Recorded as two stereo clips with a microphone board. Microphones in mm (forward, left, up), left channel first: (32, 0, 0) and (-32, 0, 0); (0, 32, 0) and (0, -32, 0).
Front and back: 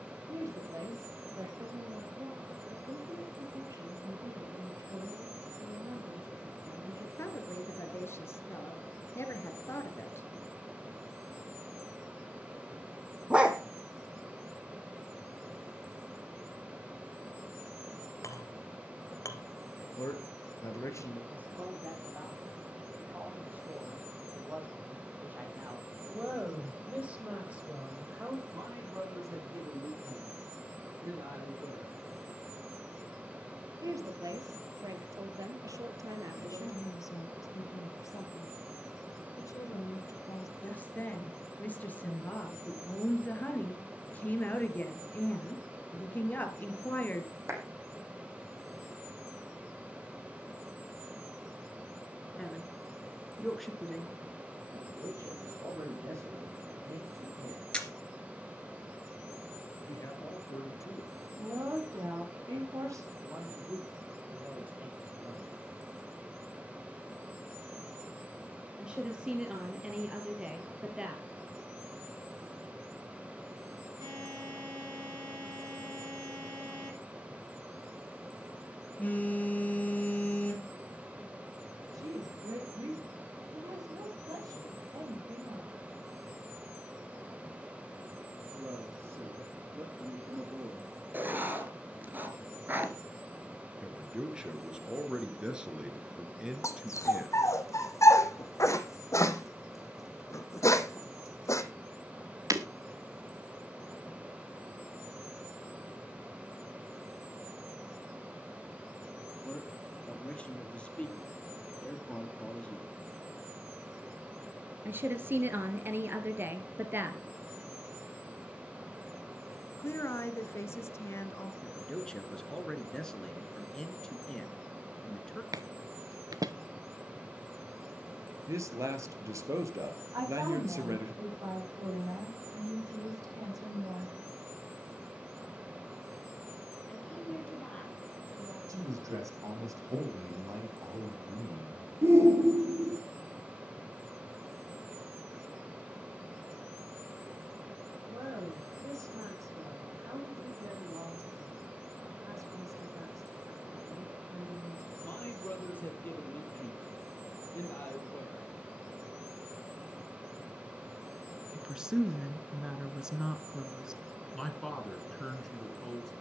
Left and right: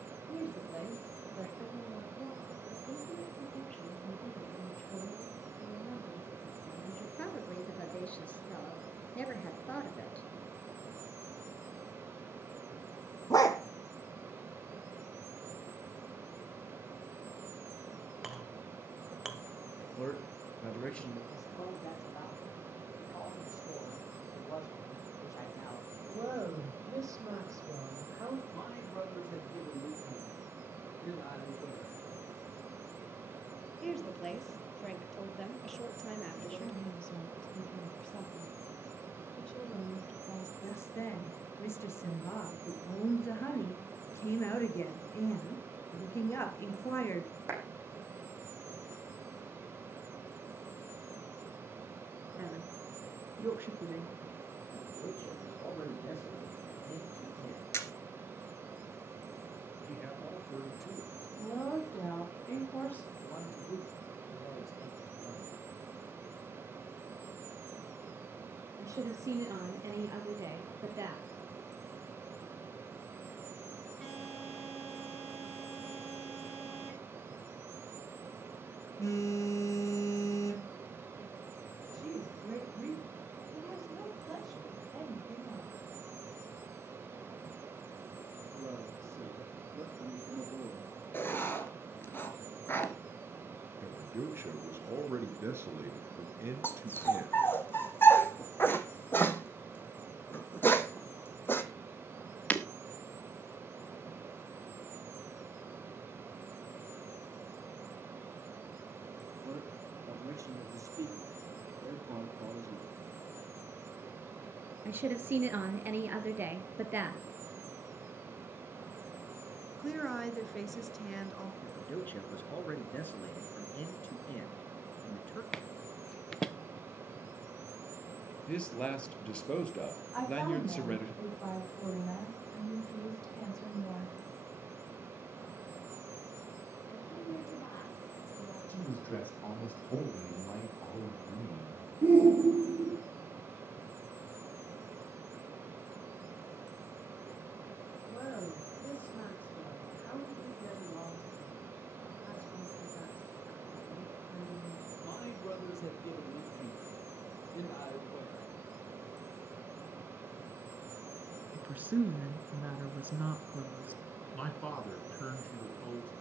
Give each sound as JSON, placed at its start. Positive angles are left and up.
{"t": 0.3, "sound": "a woman speaking", "azimuth_deg": -150, "distance_m": 4.0}
{"t": 1.6, "sound": "a woman speaking", "azimuth_deg": 160, "distance_m": 3.0}
{"t": 7.2, "sound": "a woman speaking", "azimuth_deg": 30, "distance_m": 2.0}
{"t": 13.3, "sound": "a dog barking", "azimuth_deg": 105, "distance_m": 1.5}
{"t": 18.2, "sound": "a clink", "azimuth_deg": -10, "distance_m": 1.5}
{"t": 19.8, "sound": "a man speaking", "azimuth_deg": 20, "distance_m": 2.5}
{"t": 21.3, "sound": "a man speaking", "azimuth_deg": 120, "distance_m": 4.5}
{"t": 26.1, "sound": "a woman speaking", "azimuth_deg": -115, "distance_m": 5.5}
{"t": 28.5, "sound": "a man speaking", "azimuth_deg": 150, "distance_m": 7.0}
{"t": 33.8, "sound": "a woman speaking", "azimuth_deg": 175, "distance_m": 2.5}
{"t": 36.4, "sound": "a woman speaking", "azimuth_deg": 20, "distance_m": 3.5}
{"t": 40.6, "sound": "a woman speaking", "azimuth_deg": 55, "distance_m": 2.5}
{"t": 47.5, "sound": "a clap", "azimuth_deg": -140, "distance_m": 5.0}
{"t": 52.4, "sound": "a woman speaking", "azimuth_deg": -85, "distance_m": 2.0}
{"t": 54.7, "sound": "a man speaking", "azimuth_deg": 145, "distance_m": 5.5}
{"t": 57.7, "sound": "a camera shutter", "azimuth_deg": 65, "distance_m": 2.5}
{"t": 59.9, "sound": "a man speaking", "azimuth_deg": 0, "distance_m": 2.5}
{"t": 61.4, "sound": "a woman speaking", "azimuth_deg": 150, "distance_m": 6.0}
{"t": 63.2, "sound": "a man speaking", "azimuth_deg": 120, "distance_m": 3.5}
{"t": 68.8, "sound": "a woman speaking", "azimuth_deg": -105, "distance_m": 2.5}
{"t": 74.0, "sound": "a buzzer", "azimuth_deg": 170, "distance_m": 10.0}
{"t": 79.0, "sound": "a phone buzzing", "azimuth_deg": 60, "distance_m": 2.5}
{"t": 81.9, "sound": "a woman speaking", "azimuth_deg": -175, "distance_m": 5.5}
{"t": 88.6, "sound": "a man speaking", "azimuth_deg": -130, "distance_m": 7.0}
{"t": 91.1, "sound": "writing", "azimuth_deg": 130, "distance_m": 2.0}
{"t": 93.8, "sound": "a man speaking", "azimuth_deg": -110, "distance_m": 2.5}
{"t": 96.6, "sound": "a dog barking", "azimuth_deg": 35, "distance_m": 1.4}
{"t": 102.5, "sound": "breaking glass", "azimuth_deg": 155, "distance_m": 1.8}
{"t": 109.3, "sound": "a man speaking", "azimuth_deg": -70, "distance_m": 2.5}
{"t": 114.8, "sound": "a woman speaking", "azimuth_deg": -135, "distance_m": 2.0}
{"t": 119.8, "sound": "a woman speaking", "azimuth_deg": 5, "distance_m": 1.5}
{"t": 121.6, "sound": "a man speaking", "azimuth_deg": 65, "distance_m": 1.5}
{"t": 125.5, "sound": "footsteps", "azimuth_deg": 170, "distance_m": 0.7}
{"t": 128.5, "sound": "a man speaking", "azimuth_deg": 160, "distance_m": 2.5}
{"t": 130.1, "sound": "a woman speaking", "azimuth_deg": 170, "distance_m": 7.0}
{"t": 136.9, "sound": "a woman speaking", "azimuth_deg": 70, "distance_m": 2.5}
{"t": 138.7, "sound": "a man speaking", "azimuth_deg": 150, "distance_m": 5.5}
{"t": 142.0, "sound": "a shout", "azimuth_deg": -140, "distance_m": 1.9}
{"t": 148.0, "sound": "a woman speaking", "azimuth_deg": 150, "distance_m": 7.0}
{"t": 155.0, "sound": "a man speaking", "azimuth_deg": 55, "distance_m": 2.5}
{"t": 161.5, "sound": "a woman speaking", "azimuth_deg": -110, "distance_m": 1.3}
{"t": 164.3, "sound": "a man speaking", "azimuth_deg": 70, "distance_m": 1.6}